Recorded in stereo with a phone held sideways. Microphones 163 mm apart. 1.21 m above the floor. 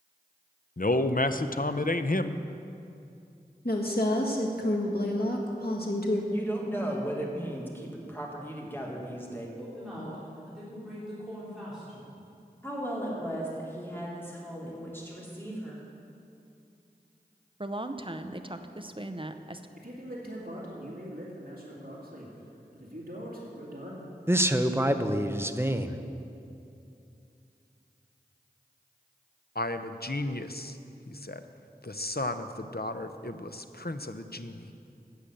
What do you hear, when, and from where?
0.8 s a man speaking: 60° left (ahead or behind), 0.5 m
3.6 s a woman speaking: 75° left (ahead or behind), 1.7 m
6.3 s a woman speaking: 15° left (ahead or behind), 1.8 m
9.6 s a woman speaking: 5° right (ahead or behind), 3 m
12.6 s a woman speaking: 15° left (ahead or behind), 3 m
17.6 s a woman speaking: 30° right (ahead or behind), 0.7 m
19.8 s a man speaking: 65° right (ahead or behind), 2.5 m
24.3 s a man speaking: 15° right (ahead or behind), 0.6 m
29.6 s a man speaking: 75° left (ahead or behind), 0.6 m